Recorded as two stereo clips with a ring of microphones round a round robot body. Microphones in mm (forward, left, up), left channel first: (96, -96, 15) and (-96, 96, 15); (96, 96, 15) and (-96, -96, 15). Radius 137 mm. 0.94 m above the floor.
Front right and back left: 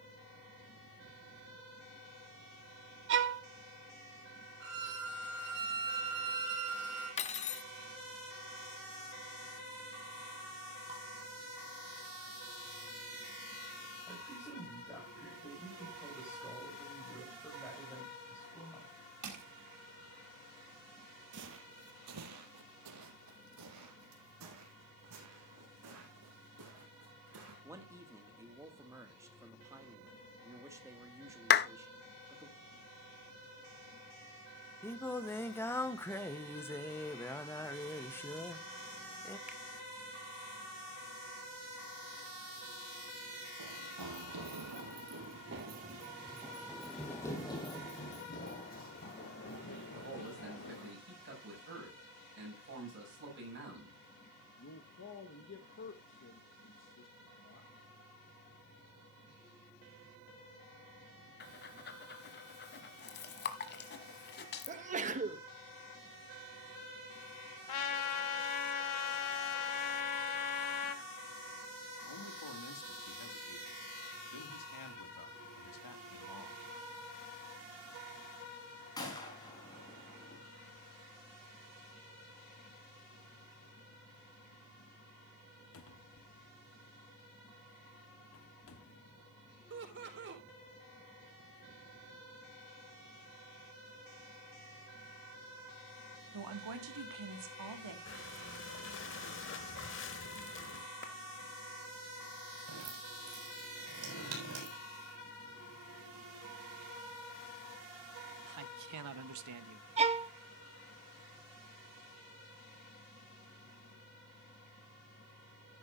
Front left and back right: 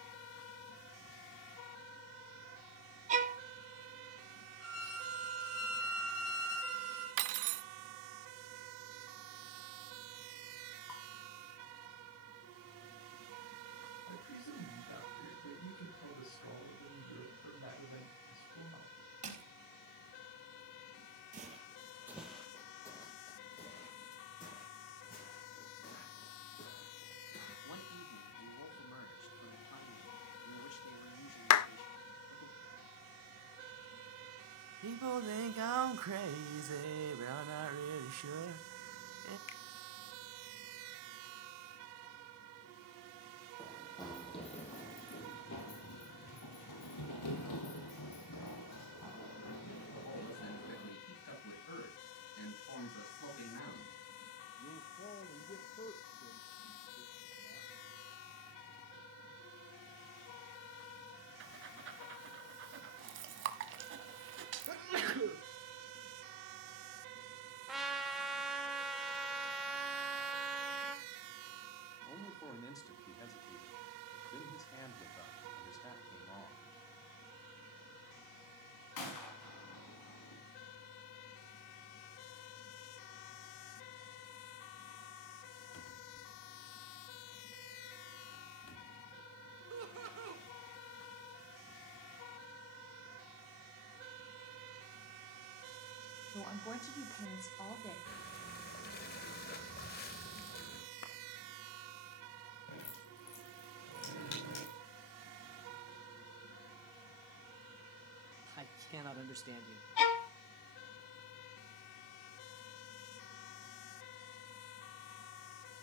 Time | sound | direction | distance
3.1 | a violin | 170° left | 0.9 m
4.6 | a violin | 80° left | 5 m
7.2 | cutlery clinking | 110° right | 0.7 m
10.9 | dishes clattering | 70° left | 5.5 m
14.1 | a man speaking | 40° left | 6 m
19.2 | crushing | 160° left | 4 m
21.3 | footsteps | 170° left | 1.3 m
27.6 | a man speaking | 55° left | 1.9 m
31.5 | a clap | 10° left | 0.5 m
34.8 | singing | 125° right | 0.9 m
39.5 | a finger snap | 50° left | 0.8 m
43.6 | running footsteps | 125° left | 3 m
49.9 | a man speaking | 85° left | 7 m
54.6 | a man speaking | 10° right | 1.3 m
61.4 | breathing | 95° right | 1.3 m
64.7 | a sneeze | 165° right | 1.4 m
67.7 | a trumpet | 45° right | 1.9 m
72.0 | a man speaking | 35° right | 2 m
79.0 | a gunshot | 30° left | 4 m
85.7 | a cupboard door | 5° right | 1.3 m
89.7 | laughter | 175° right | 4 m
96.3 | a woman speaking | 125° left | 2 m
98.0 | breathing | 5° right | 1.0 m
101.0 | a clap | 5° left | 1.4 m
102.7 | dripping | 95° left | 7 m
108.5 | a man speaking | 150° left | 1.0 m
110.0 | a violin | 65° left | 0.8 m